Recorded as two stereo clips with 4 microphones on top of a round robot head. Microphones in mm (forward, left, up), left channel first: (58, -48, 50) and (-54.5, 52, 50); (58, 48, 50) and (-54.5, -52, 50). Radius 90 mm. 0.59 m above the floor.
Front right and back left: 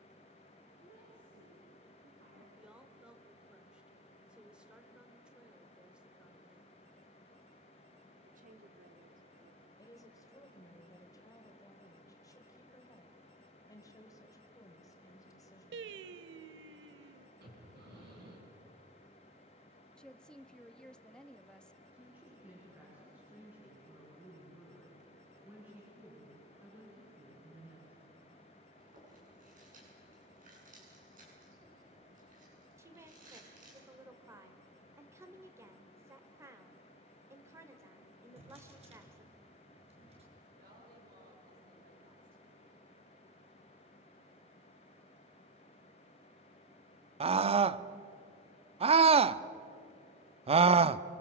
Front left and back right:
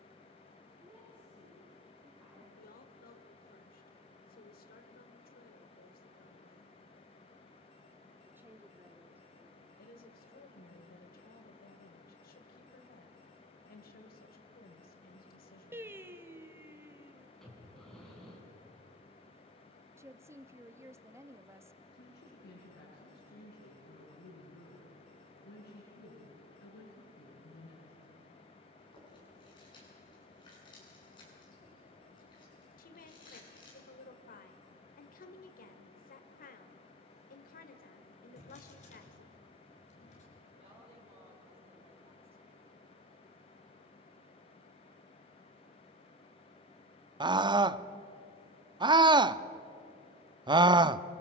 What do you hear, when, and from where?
0.8 s a woman speaking: 145° left, 7.5 m; by 2.5 s 135° left, 6 m
2.6 s a woman speaking: 55° left, 2 m
8.2 s a woman speaking: 145° left, 2 m
9.8 s a woman speaking: 25° left, 3 m
15.7 s singing: 145° left, 0.7 m
17.4 s breathing: 130° left, 5.5 m
20.0 s a woman speaking: 115° right, 1.1 m
21.9 s a woman speaking: 60° left, 7 m
28.8 s chewing: 100° left, 8.5 m
32.8 s a woman speaking: 65° left, 2.0 m
38.4 s a drawer: 90° left, 5 m
40.6 s a woman speaking: 170° left, 8.5 m
47.2 s a scream: 170° left, 0.8 m